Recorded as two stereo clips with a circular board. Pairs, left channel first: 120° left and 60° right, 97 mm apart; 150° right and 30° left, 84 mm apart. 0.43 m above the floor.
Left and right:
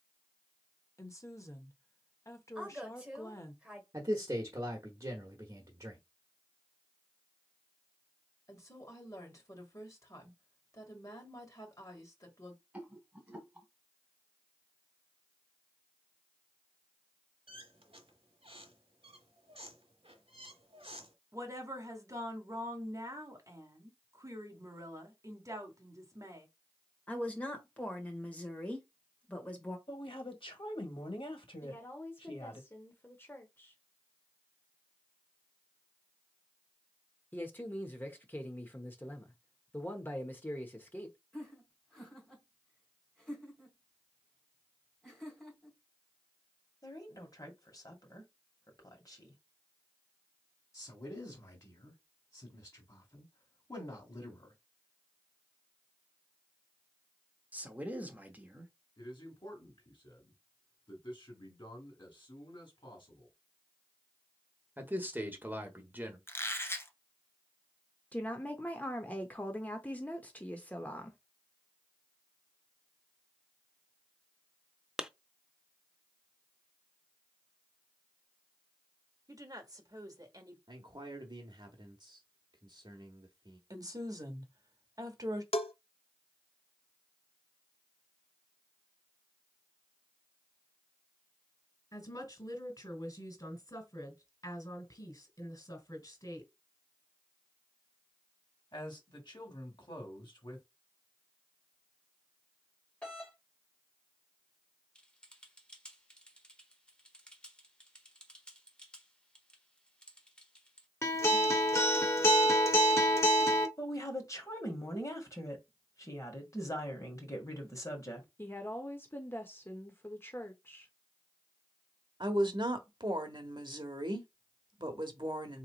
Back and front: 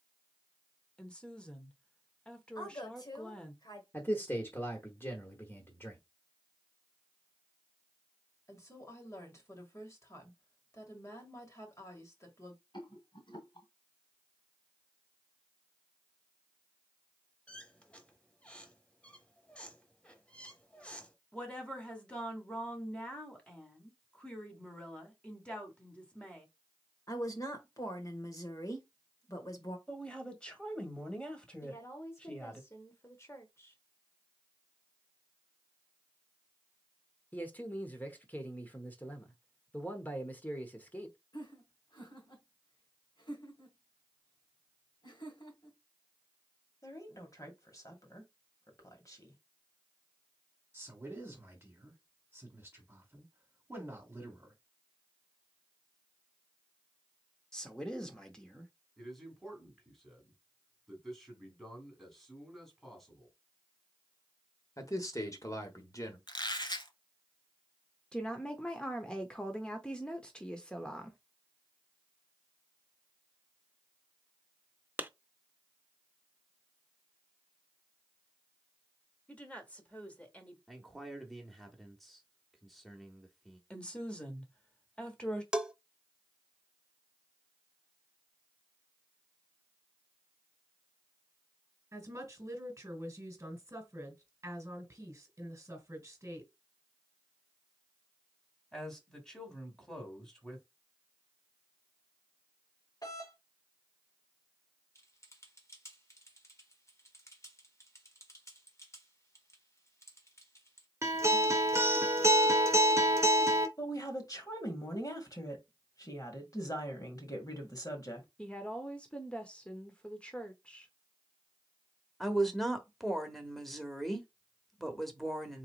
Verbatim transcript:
And Susan, after I'll a sharp too, glance... cried... At this stage, Calliope generally began to drink. And so I learned for the first time that a man might have eyes that look... Whatever has gone wrong now, Anne? Queried Marilla, in doubt and dismay. I was not born in Missouri, but was born... But we have a charming morning after it, he had always been destined for the church. He has two means of extricating me from this dilemma. The one by a mysterious escape. There ain't no tripe for supper, replied she. So it is, my dear, said Mister Boffin, when not literary. So it is, my dear. It is important, he said, that this should be done as soon as possible. At this stage, Calliope generally... Do not make my arm ache holding out these notes to you so long. You do not suppose that any... I inquired of the inhabitants concerning the theme. And Susan, after a... As much literature was used on suffrage as on peace in the suffrage state. As the children closed with... But we have a charming morning after it, she added, desiring to get rid of the subject. He had always been destined for the church. I was not born in Missouri, but was born in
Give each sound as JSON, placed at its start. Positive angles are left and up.
{"t": 1.0, "sound": "a woman speaking", "azimuth_deg": 140, "distance_m": 1.1}
{"t": 2.5, "sound": "a woman speaking", "azimuth_deg": -140, "distance_m": 2.0}
{"t": 3.9, "sound": "a man speaking", "azimuth_deg": -100, "distance_m": 1.2}
{"t": 8.5, "sound": "a woman speaking", "azimuth_deg": 170, "distance_m": 2.0}
{"t": 12.7, "sound": "a rattle", "azimuth_deg": -135, "distance_m": 2.0}
{"t": 17.5, "sound": "a squeak", "azimuth_deg": -75, "distance_m": 1.0}
{"t": 21.3, "sound": "a woman speaking", "azimuth_deg": -85, "distance_m": 1.7}
{"t": 27.1, "sound": "a woman speaking", "azimuth_deg": -170, "distance_m": 1.7}
{"t": 29.9, "sound": "a woman speaking", "azimuth_deg": 135, "distance_m": 1.7}
{"t": 31.6, "sound": "a woman speaking", "azimuth_deg": 175, "distance_m": 0.9}
{"t": 37.3, "sound": "a man speaking", "azimuth_deg": 165, "distance_m": 1.2}
{"t": 41.3, "sound": "laughter", "azimuth_deg": -150, "distance_m": 2.5}
{"t": 46.8, "sound": "a woman speaking", "azimuth_deg": 165, "distance_m": 2.0}
{"t": 50.7, "sound": "a man speaking", "azimuth_deg": 75, "distance_m": 1.8}
{"t": 57.5, "sound": "a man speaking", "azimuth_deg": -90, "distance_m": 1.0}
{"t": 59.0, "sound": "a man speaking", "azimuth_deg": 125, "distance_m": 2.0}
{"t": 64.8, "sound": "a man speaking", "azimuth_deg": -125, "distance_m": 1.3}
{"t": 66.3, "sound": "a squeak", "azimuth_deg": -175, "distance_m": 1.0}
{"t": 68.1, "sound": "a woman speaking", "azimuth_deg": 155, "distance_m": 0.7}
{"t": 75.0, "sound": "a clap", "azimuth_deg": 10, "distance_m": 0.5}
{"t": 79.3, "sound": "a woman speaking", "azimuth_deg": -85, "distance_m": 1.3}
{"t": 80.7, "sound": "a man speaking", "azimuth_deg": -60, "distance_m": 1.0}
{"t": 83.7, "sound": "a woman speaking", "azimuth_deg": -80, "distance_m": 1.3}
{"t": 85.5, "sound": "a bell", "azimuth_deg": 110, "distance_m": 0.6}
{"t": 91.9, "sound": "a woman speaking", "azimuth_deg": 80, "distance_m": 2.0}
{"t": 98.7, "sound": "a man speaking", "azimuth_deg": 130, "distance_m": 2.0}
{"t": 103.0, "sound": "a doorbell", "azimuth_deg": -165, "distance_m": 3.0}
{"t": 105.0, "sound": "typing on a keyboard", "azimuth_deg": -165, "distance_m": 1.3}
{"t": 111.0, "sound": "a guitar", "azimuth_deg": 70, "distance_m": 0.9}
{"t": 113.8, "sound": "a woman speaking", "azimuth_deg": 170, "distance_m": 2.0}
{"t": 118.4, "sound": "a woman speaking", "azimuth_deg": 150, "distance_m": 0.8}
{"t": 122.2, "sound": "a woman speaking", "azimuth_deg": -65, "distance_m": 1.1}